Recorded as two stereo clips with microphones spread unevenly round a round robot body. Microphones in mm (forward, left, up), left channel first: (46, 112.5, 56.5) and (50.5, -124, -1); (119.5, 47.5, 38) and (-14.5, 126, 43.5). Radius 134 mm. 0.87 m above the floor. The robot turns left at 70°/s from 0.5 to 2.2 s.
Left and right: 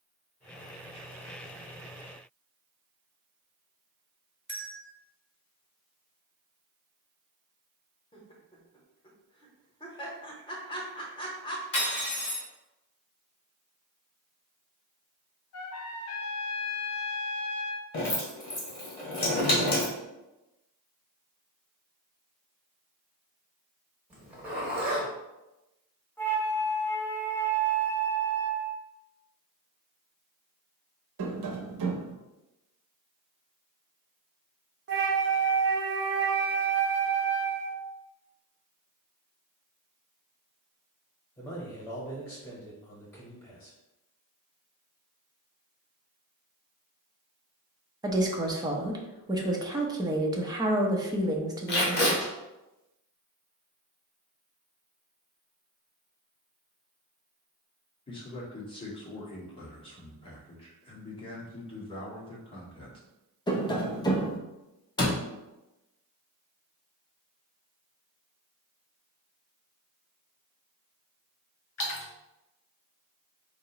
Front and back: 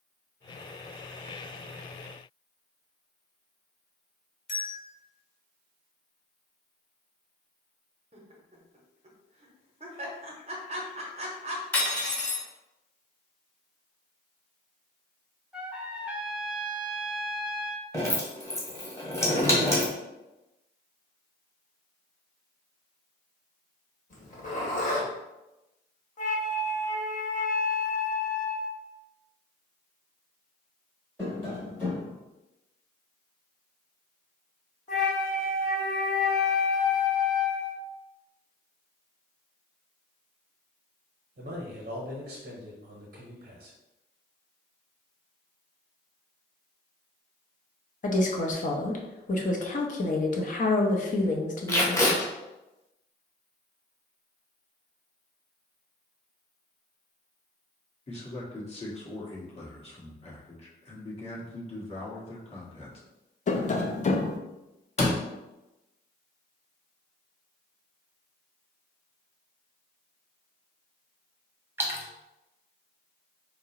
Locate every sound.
4.5 s a bell: 15° right, 1.3 m
8.1 s laughter: 170° left, 0.7 m
11.7 s cutlery clinking: 50° left, 1.6 m
15.5 s a trumpet: 65° left, 0.8 m
17.9 s dripping: 40° left, 1.7 m
24.1 s a zipper: 20° right, 1.3 m
26.2 s a flute: 10° left, 0.5 m
31.2 s tapping: 115° right, 0.6 m
34.9 s a flute: 70° right, 0.6 m
41.4 s a man speaking: straight behind, 0.7 m
48.0 s a woman speaking: 30° right, 0.7 m
51.7 s tape being pulled: 40° left, 1.3 m
58.1 s a man speaking: 20° left, 1.4 m
63.5 s tapping: 15° left, 0.6 m
65.0 s a door slam: 15° left, 1.2 m
71.8 s a splash: 80° left, 1.0 m